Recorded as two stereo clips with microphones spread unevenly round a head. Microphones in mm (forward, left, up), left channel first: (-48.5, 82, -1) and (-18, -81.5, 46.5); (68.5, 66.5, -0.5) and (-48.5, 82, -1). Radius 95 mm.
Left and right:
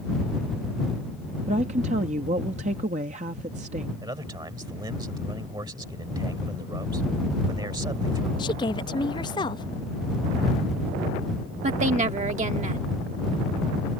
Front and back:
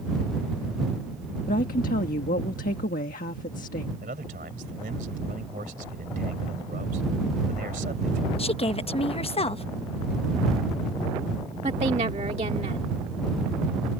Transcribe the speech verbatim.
But I can tell you what will take away half its sting. At other times, the limbs of the running horses get entangled in the ropes, but they are suddenly thrown. She gave it to me herself. But they never again met.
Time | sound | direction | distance
1.5 | a woman speaking | 25° right | ?
4.0 | a man speaking | 145° right | ?
8.4 | a woman speaking | 30° left | ?
11.6 | a woman speaking | 130° right | ?